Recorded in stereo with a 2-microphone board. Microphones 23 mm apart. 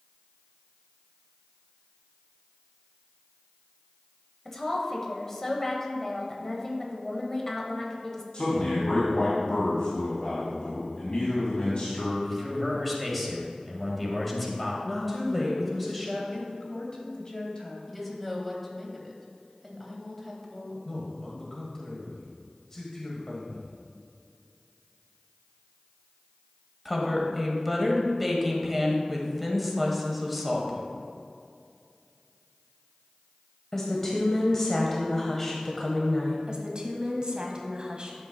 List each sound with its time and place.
4.5 s a woman speaking: 20° left (ahead or behind), 1.2 m
8.3 s a man speaking: 50° left (ahead or behind), 2 m
12.2 s a man speaking: 5° left (ahead or behind), 1.6 m
14.8 s a woman speaking: centre (ahead or behind), 1.1 m
16.3 s a woman speaking: 40° left (ahead or behind), 1.8 m
17.9 s a woman speaking: 5° left (ahead or behind), 1.7 m
20.9 s a man speaking: 20° left (ahead or behind), 1.3 m
26.9 s a woman speaking: centre (ahead or behind), 1.3 m
33.7 s a woman speaking: 20° left (ahead or behind), 1.0 m
36.5 s a woman speaking: 40° right (ahead or behind), 1.3 m